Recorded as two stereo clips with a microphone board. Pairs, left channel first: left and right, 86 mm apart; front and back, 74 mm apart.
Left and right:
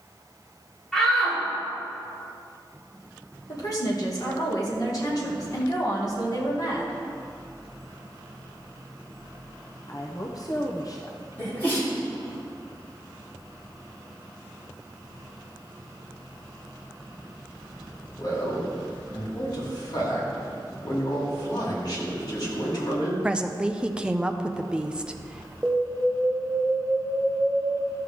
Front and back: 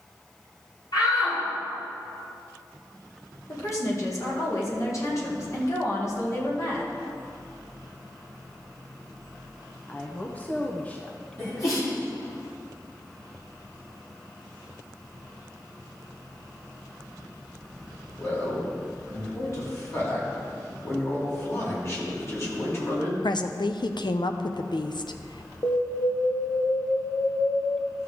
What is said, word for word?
The personages are always in their tantrums and go on as though they were mad. I hope so, Michelle. Well, in point of fact, when your flying ship is just going to run in... Presently, he came up with the beast.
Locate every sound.
0.9 s a shout: 5° left, 3.5 m
3.5 s a woman speaking: 45° left, 2 m
9.9 s a woman speaking: 60° left, 0.7 m
11.4 s a sneeze: 30° left, 3 m
18.2 s a man speaking: 50° left, 3 m
23.2 s a woman speaking: 10° right, 0.6 m
25.6 s an alarm: 5° right, 0.9 m